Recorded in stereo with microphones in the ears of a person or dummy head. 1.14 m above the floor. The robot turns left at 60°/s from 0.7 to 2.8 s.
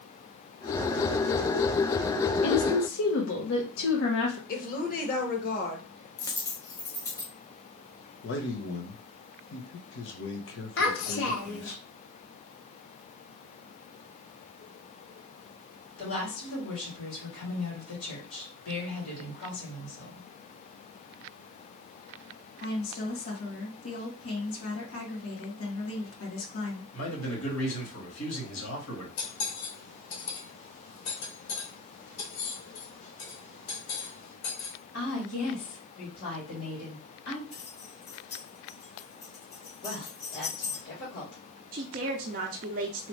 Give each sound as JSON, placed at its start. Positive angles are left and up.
{"t": 2.4, "sound": "a woman speaking", "side_deg": 75, "distance_m": 0.9}
{"t": 4.5, "sound": "a woman speaking", "side_deg": 50, "distance_m": 1.3}
{"t": 6.2, "sound": "a dropped coin", "side_deg": 15, "distance_m": 0.9}
{"t": 8.2, "sound": "a man speaking", "side_deg": 60, "distance_m": 0.9}
{"t": 10.8, "sound": "a child speaking", "side_deg": 65, "distance_m": 1.1}
{"t": 16.0, "sound": "a woman speaking", "side_deg": 65, "distance_m": 2.5}
{"t": 22.6, "sound": "a woman speaking", "side_deg": 70, "distance_m": 1.6}
{"t": 26.9, "sound": "a man speaking", "side_deg": 75, "distance_m": 2.0}
{"t": 29.2, "sound": "cutlery clinking", "side_deg": 75, "distance_m": 2.0}
{"t": 34.9, "sound": "a woman speaking", "side_deg": 75, "distance_m": 2.0}
{"t": 37.5, "sound": "keys jangling", "side_deg": 35, "distance_m": 1.7}
{"t": 39.8, "sound": "a woman speaking", "side_deg": 70, "distance_m": 2.0}
{"t": 41.7, "sound": "a woman speaking", "side_deg": -45, "distance_m": 0.6}